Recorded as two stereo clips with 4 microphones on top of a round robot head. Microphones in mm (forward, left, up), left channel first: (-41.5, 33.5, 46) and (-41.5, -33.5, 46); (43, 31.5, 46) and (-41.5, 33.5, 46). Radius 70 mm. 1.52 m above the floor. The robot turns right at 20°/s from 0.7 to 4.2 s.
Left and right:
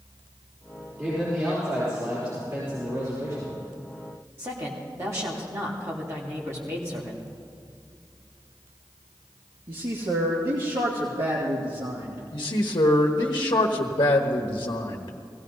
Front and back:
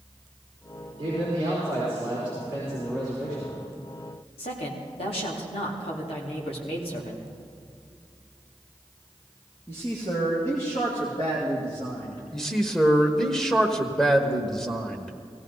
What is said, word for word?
Gave them the outside slabs to fence in the reservation. Second, thou shalt not covet thy neighbor's maidservant. You see, sir, these sharks are badly designed. You see, sir, these sharks are badly designed.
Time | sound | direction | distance
1.0 | a man speaking | 145° right | 5 m
4.4 | a woman speaking | 25° right | 2.5 m
9.7 | a man speaking | 65° right | 2 m
12.3 | a man speaking | 80° left | 1.3 m